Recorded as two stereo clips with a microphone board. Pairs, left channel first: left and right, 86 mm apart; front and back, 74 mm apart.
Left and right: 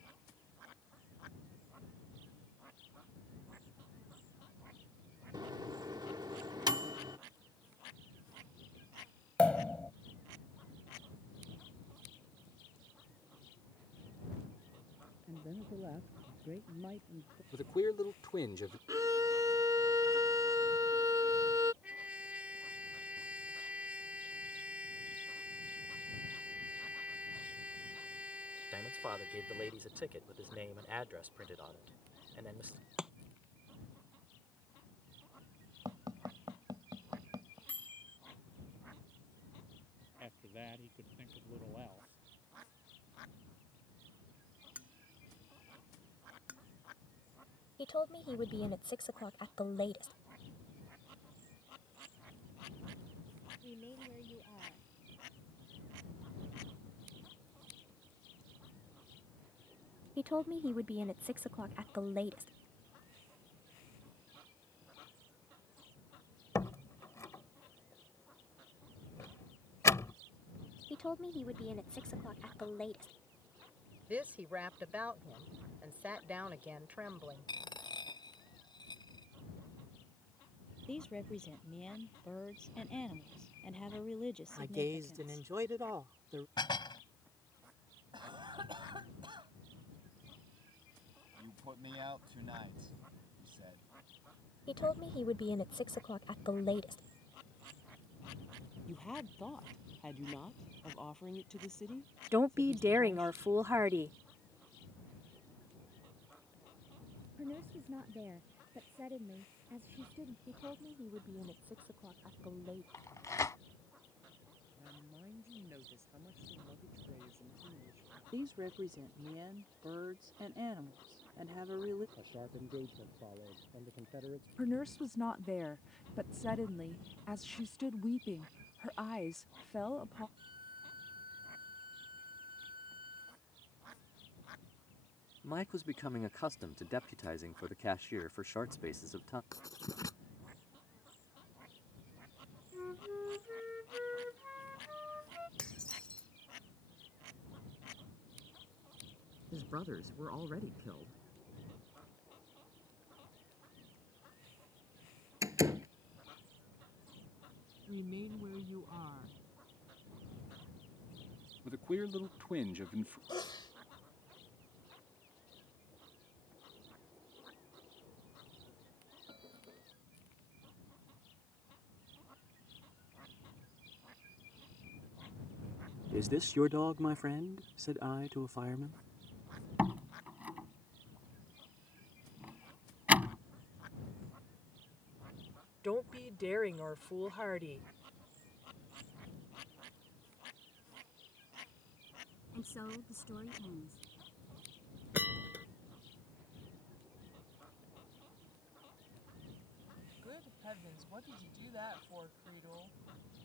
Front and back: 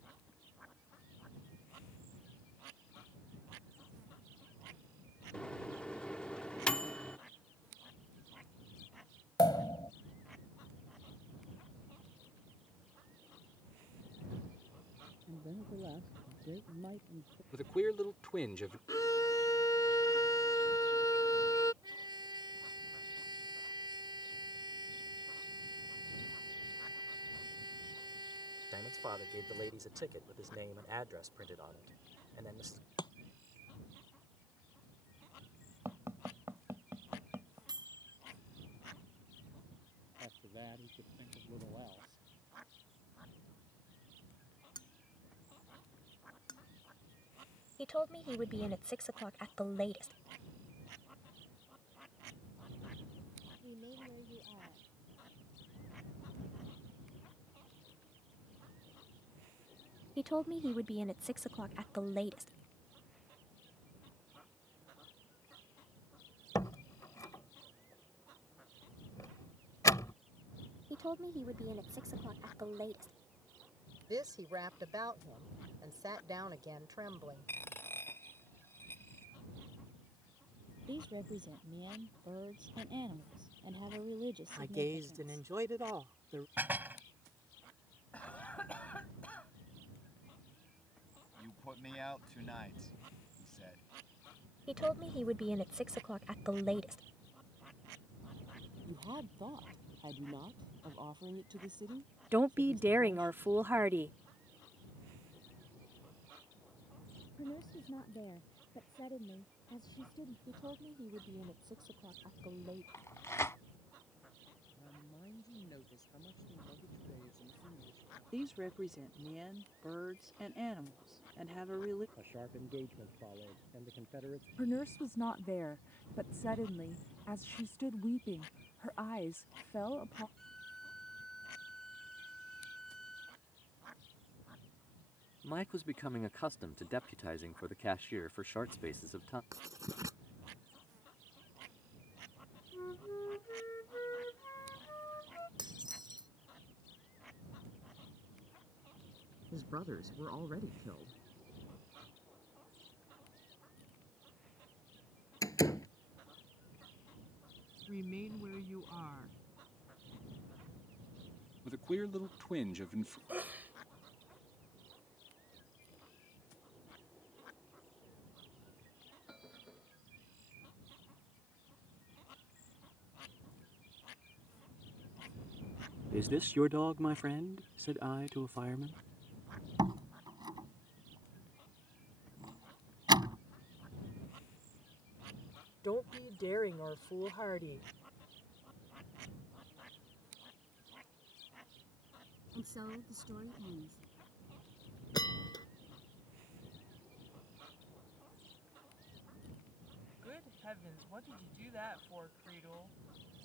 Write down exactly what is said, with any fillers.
And then at the last, great might and... with a queer little twinge of... Simon's father gave the ladies a ticket with his name and address printed on it, and then Missus After that, he could think of little else. He told me he would be in at six o'clock at the latest. Remain where you are. He told me he would be in at six o'clock at the latest. He told me he would be in at six o'clock at the latest. This he wrapped about him and sat down again, trembling. These represent men, birds, and animals, and have a religious significance. I gazed and enjoyed it all. The You put me out tonight, he said. He told me he would be in at six o'clock at the latest. You had thought, had you not, of offering it to the city? Don't be daring or foolhardy. Her nurse was not there, but suddenly, as she stood, he told me he would be in at six o'clock at the latest. Now mind you notice how much the luggage weighs in information. These represent men, birds, and animals, and have a really... A sharp engagement followed, and the Confederates... Her nurse was not there, but suddenly, as she stood weeping, her eyes fell upon... Mike was becoming accustomed to deputizing for the cashier for short spaces of time. His brothers were already killed. Remain where you are. With a queer little twinge of inf- Is this your dog, my friend? Said I to a fireman. Don't be daring or foolhardy. And so the story ends. Good heavens, what did you do that for, Creedle?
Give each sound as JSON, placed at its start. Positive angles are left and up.
{"t": 5.3, "sound": "a microwave", "azimuth_deg": -75}
{"t": 9.4, "sound": "a pop", "azimuth_deg": 15}
{"t": 15.3, "sound": "a man speaking", "azimuth_deg": -155}
{"t": 17.5, "sound": "a man speaking", "azimuth_deg": 75}
{"t": 18.9, "sound": "a violin", "azimuth_deg": -40}
{"t": 21.8, "sound": "a trumpet", "azimuth_deg": -165}
{"t": 28.7, "sound": "a man speaking", "azimuth_deg": -160}
{"t": 33.0, "sound": "chopping", "azimuth_deg": -10}
{"t": 35.9, "sound": "tapping", "azimuth_deg": -130}
{"t": 37.7, "sound": "a microwave", "azimuth_deg": 160}
{"t": 40.2, "sound": "a man speaking", "azimuth_deg": -160}
{"t": 44.8, "sound": "a bell", "azimuth_deg": -15}
{"t": 47.8, "sound": "a woman speaking", "azimuth_deg": 80}
{"t": 53.6, "sound": "a woman speaking", "azimuth_deg": 155}
{"t": 60.2, "sound": "a woman speaking", "azimuth_deg": -105}
{"t": 66.5, "sound": "a door slam", "azimuth_deg": 35}
{"t": 70.9, "sound": "a woman speaking", "azimuth_deg": 170}
{"t": 74.1, "sound": "a woman speaking", "azimuth_deg": -160}
{"t": 77.5, "sound": "a dropped coin", "azimuth_deg": 55}
{"t": 80.9, "sound": "a woman speaking", "azimuth_deg": 170}
{"t": 84.5, "sound": "a man speaking", "azimuth_deg": -140}
{"t": 86.6, "sound": "dishes clattering", "azimuth_deg": 115}
{"t": 88.1, "sound": "a cough", "azimuth_deg": -70}
{"t": 91.4, "sound": "a man speaking", "azimuth_deg": -85}
{"t": 94.7, "sound": "a woman speaking", "azimuth_deg": 95}
{"t": 98.9, "sound": "a woman speaking", "azimuth_deg": 175}
{"t": 102.3, "sound": "a woman speaking", "azimuth_deg": -135}
{"t": 107.4, "sound": "a woman speaking", "azimuth_deg": -25}
{"t": 110.5, "sound": "a woman speaking", "azimuth_deg": -160}
{"t": 112.9, "sound": "tearing paper", "azimuth_deg": 45}
{"t": 114.7, "sound": "a woman speaking", "azimuth_deg": -30}
{"t": 118.3, "sound": "a woman speaking", "azimuth_deg": -100}
{"t": 122.2, "sound": "a man speaking", "azimuth_deg": -120}
{"t": 124.6, "sound": "a woman speaking", "azimuth_deg": 5}
{"t": 130.4, "sound": "a violin", "azimuth_deg": -85}
{"t": 135.4, "sound": "a man speaking", "azimuth_deg": 50}
{"t": 139.5, "sound": "writing", "azimuth_deg": 135}
{"t": 142.7, "sound": "a flute", "azimuth_deg": -20}
{"t": 145.6, "sound": "dishes clattering", "azimuth_deg": 170}
{"t": 149.5, "sound": "a woman speaking", "azimuth_deg": -145}
{"t": 155.4, "sound": "a door slam", "azimuth_deg": -40}
{"t": 157.9, "sound": "a woman speaking", "azimuth_deg": -105}
{"t": 161.7, "sound": "a man speaking", "azimuth_deg": -110}
{"t": 163.3, "sound": "a sneeze", "azimuth_deg": 115}
{"t": 169.3, "sound": "a bell", "azimuth_deg": -100}
{"t": 176.1, "sound": "a man speaking", "azimuth_deg": -130}
{"t": 179.8, "sound": "a door slam", "azimuth_deg": -160}
{"t": 185.8, "sound": "a woman speaking", "azimuth_deg": 0}
{"t": 192.5, "sound": "a woman speaking", "azimuth_deg": 150}
{"t": 195.1, "sound": "a bell", "azimuth_deg": -25}
{"t": 200.2, "sound": "a woman speaking", "azimuth_deg": -115}